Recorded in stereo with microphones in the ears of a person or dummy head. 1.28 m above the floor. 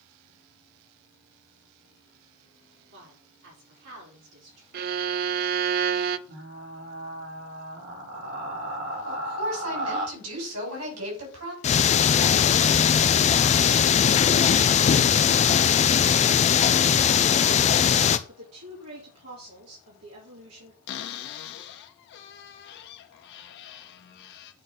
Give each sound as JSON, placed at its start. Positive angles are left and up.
{"t": 2.9, "sound": "a woman speaking", "side_deg": -60, "distance_m": 4.0}
{"t": 4.7, "sound": "a violin", "side_deg": -50, "distance_m": 0.6}
{"t": 6.3, "sound": "frying", "side_deg": -80, "distance_m": 4.0}
{"t": 9.1, "sound": "a woman speaking", "side_deg": -85, "distance_m": 6.5}
{"t": 11.6, "sound": "ticking", "side_deg": 30, "distance_m": 0.6}
{"t": 18.3, "sound": "a woman speaking", "side_deg": -80, "distance_m": 3.5}
{"t": 20.9, "sound": "a cupboard door", "side_deg": 60, "distance_m": 1.3}